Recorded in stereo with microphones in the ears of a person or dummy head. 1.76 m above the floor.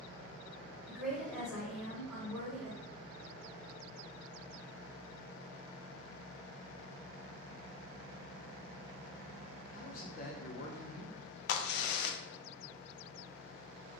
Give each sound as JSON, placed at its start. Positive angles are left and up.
{"t": 0.9, "sound": "a woman speaking", "side_deg": 0, "distance_m": 1.2}
{"t": 9.7, "sound": "a man speaking", "side_deg": 50, "distance_m": 0.8}
{"t": 11.5, "sound": "a crack", "side_deg": 65, "distance_m": 0.6}